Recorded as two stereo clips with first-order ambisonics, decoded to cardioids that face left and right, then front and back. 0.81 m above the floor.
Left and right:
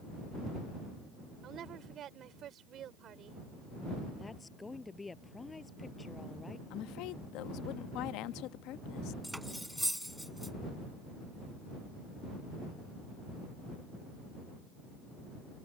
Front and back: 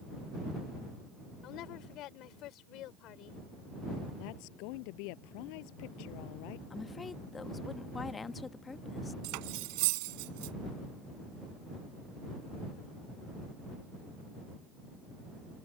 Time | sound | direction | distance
1.4 | a woman speaking | 35° right | ?
4.2 | a woman speaking | 10° left | ?
6.7 | a woman speaking | 70° left | ?
9.2 | cutlery clinking | straight behind | ?